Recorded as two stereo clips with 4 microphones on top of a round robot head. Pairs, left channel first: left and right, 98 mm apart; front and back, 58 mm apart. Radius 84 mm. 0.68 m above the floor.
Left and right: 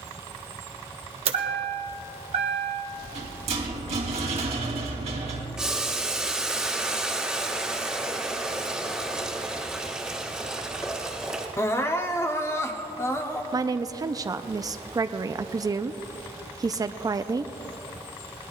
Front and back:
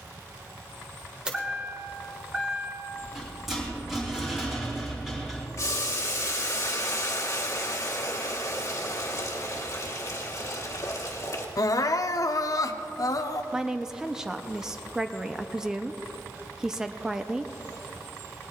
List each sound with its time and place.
1.2 s a chime: 105° right, 1.2 m
2.9 s a rattle: 95° right, 2.5 m
5.6 s boiling: 5° right, 1.7 m
11.6 s crying: 25° left, 0.6 m
13.5 s a woman speaking: 110° right, 0.5 m